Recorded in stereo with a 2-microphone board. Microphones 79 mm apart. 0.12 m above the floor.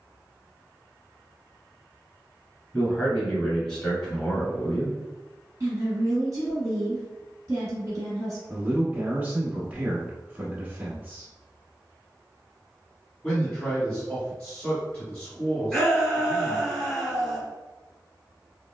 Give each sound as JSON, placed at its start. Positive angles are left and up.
{"t": 2.7, "sound": "a man speaking", "side_deg": 10, "distance_m": 1.3}
{"t": 5.6, "sound": "a woman speaking", "side_deg": -35, "distance_m": 2.0}
{"t": 8.5, "sound": "a man speaking", "side_deg": -20, "distance_m": 1.0}
{"t": 13.2, "sound": "a man speaking", "side_deg": 15, "distance_m": 1.8}
{"t": 15.7, "sound": "a shout", "side_deg": 5, "distance_m": 1.7}